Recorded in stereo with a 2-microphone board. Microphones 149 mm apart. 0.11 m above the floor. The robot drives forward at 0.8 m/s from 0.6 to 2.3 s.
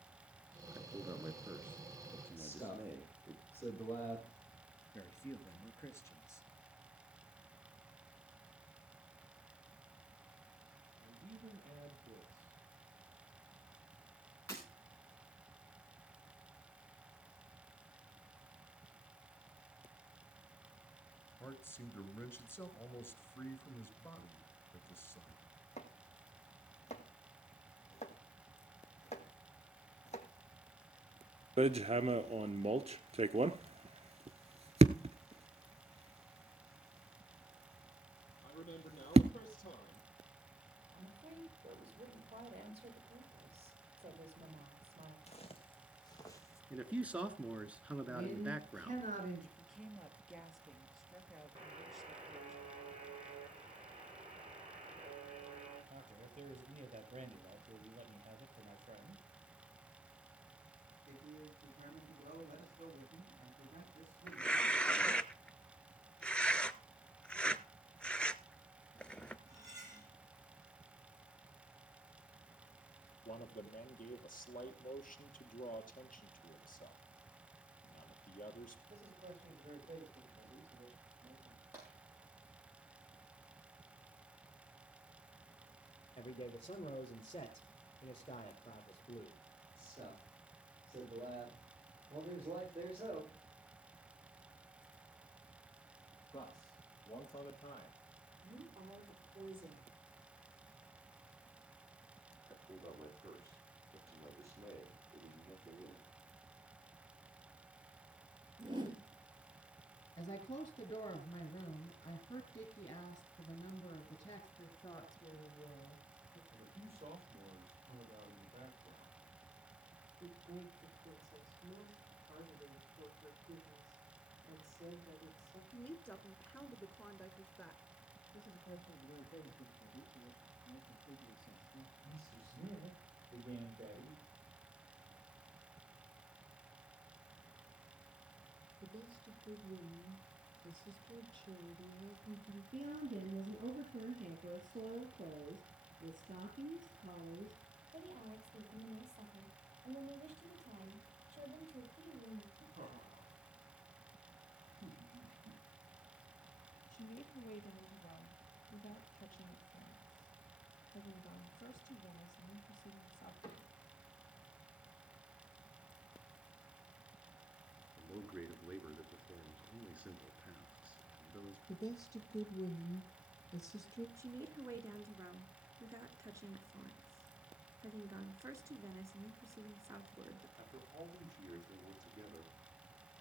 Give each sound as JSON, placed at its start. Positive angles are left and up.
{"t": 0.7, "sound": "a man speaking", "side_deg": -20, "distance_m": 1.1}
{"t": 2.4, "sound": "a man speaking", "side_deg": 15, "distance_m": 5.5}
{"t": 4.9, "sound": "a man speaking", "side_deg": 20, "distance_m": 1.5}
{"t": 11.0, "sound": "a man speaking", "side_deg": -55, "distance_m": 4.0}
{"t": 14.5, "sound": "breaking glass", "side_deg": 20, "distance_m": 5.5}
{"t": 21.4, "sound": "a man speaking", "side_deg": 15, "distance_m": 1.5}
{"t": 25.8, "sound": "chopping", "side_deg": 50, "distance_m": 1.5}
{"t": 31.6, "sound": "hammering", "side_deg": -45, "distance_m": 0.7}
{"t": 38.4, "sound": "a man speaking", "side_deg": 60, "distance_m": 2.5}
{"t": 40.9, "sound": "a woman speaking", "side_deg": -40, "distance_m": 4.5}
{"t": 45.3, "sound": "footsteps", "side_deg": 45, "distance_m": 1.8}
{"t": 46.7, "sound": "a man speaking", "side_deg": -10, "distance_m": 1.2}
{"t": 48.1, "sound": "a man speaking", "side_deg": -55, "distance_m": 5.5}
{"t": 49.6, "sound": "a woman speaking", "side_deg": 0, "distance_m": 2.0}
{"t": 51.5, "sound": "a buzzer", "side_deg": -35, "distance_m": 6.0}
{"t": 55.9, "sound": "a man speaking", "side_deg": -50, "distance_m": 1.9}
{"t": 61.1, "sound": "a man speaking", "side_deg": -50, "distance_m": 7.0}
{"t": 64.3, "sound": "tearing paper", "side_deg": 5, "distance_m": 0.7}
{"t": 69.5, "sound": "cutlery clinking", "side_deg": -20, "distance_m": 4.5}
{"t": 73.2, "sound": "a man speaking", "side_deg": 60, "distance_m": 2.5}
{"t": 78.9, "sound": "a man speaking", "side_deg": -45, "distance_m": 5.0}
{"t": 81.7, "sound": "tapping", "side_deg": -15, "distance_m": 8.0}
{"t": 86.2, "sound": "a man speaking", "side_deg": 40, "distance_m": 1.7}
{"t": 89.7, "sound": "a man speaking", "side_deg": -35, "distance_m": 9.5}
{"t": 96.3, "sound": "a man speaking", "side_deg": 25, "distance_m": 6.0}
{"t": 98.4, "sound": "a woman speaking", "side_deg": -30, "distance_m": 8.5}
{"t": 102.5, "sound": "a man speaking", "side_deg": -20, "distance_m": 9.5}
{"t": 108.6, "sound": "a whoosh", "side_deg": -30, "distance_m": 2.0}
{"t": 110.2, "sound": "a woman speaking", "side_deg": 25, "distance_m": 2.0}
{"t": 114.6, "sound": "a woman speaking", "side_deg": 25, "distance_m": 1.9}
{"t": 116.5, "sound": "a man speaking", "side_deg": -40, "distance_m": 8.0}
{"t": 120.2, "sound": "a woman speaking", "side_deg": -25, "distance_m": 7.5}
{"t": 125.7, "sound": "a woman speaking", "side_deg": 10, "distance_m": 1.1}
{"t": 128.3, "sound": "a man speaking", "side_deg": 60, "distance_m": 5.0}
{"t": 132.0, "sound": "a man speaking", "side_deg": -40, "distance_m": 6.5}
{"t": 138.8, "sound": "a woman speaking", "side_deg": -30, "distance_m": 1.3}
{"t": 142.7, "sound": "a woman speaking", "side_deg": -55, "distance_m": 2.5}
{"t": 147.9, "sound": "a woman speaking", "side_deg": -50, "distance_m": 3.0}
{"t": 152.8, "sound": "laughter", "side_deg": -55, "distance_m": 6.5}
{"t": 156.9, "sound": "a woman speaking", "side_deg": 60, "distance_m": 3.0}
{"t": 163.4, "sound": "a cupboard door", "side_deg": 25, "distance_m": 6.0}
{"t": 168.0, "sound": "a man speaking", "side_deg": -10, "distance_m": 1.7}
{"t": 171.7, "sound": "a woman speaking", "side_deg": 20, "distance_m": 2.5}
{"t": 174.2, "sound": "a woman speaking", "side_deg": -20, "distance_m": 1.4}
{"t": 180.6, "sound": "a man speaking", "side_deg": -25, "distance_m": 5.5}